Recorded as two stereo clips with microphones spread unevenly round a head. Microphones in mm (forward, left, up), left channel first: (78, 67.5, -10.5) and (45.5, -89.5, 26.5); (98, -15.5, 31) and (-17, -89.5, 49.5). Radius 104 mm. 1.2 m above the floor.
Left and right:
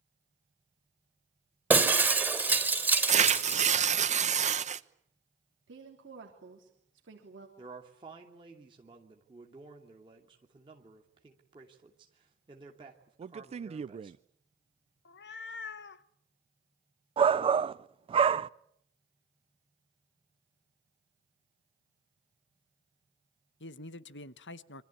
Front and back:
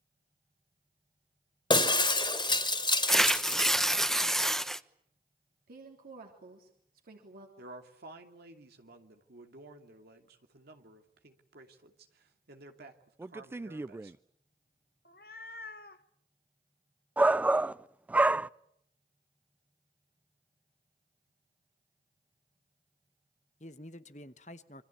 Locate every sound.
1.7 s breaking glass: 25° right, 3 m
3.1 s tearing paper: 50° right, 1.2 m
5.7 s a woman speaking: 140° right, 3.5 m
7.6 s a man speaking: 170° right, 2.5 m
13.2 s a man speaking: 80° right, 0.6 m
15.1 s a cat meowing: 75° left, 0.9 m
17.2 s a shout: 65° right, 0.6 m
23.6 s a man speaking: 85° left, 0.8 m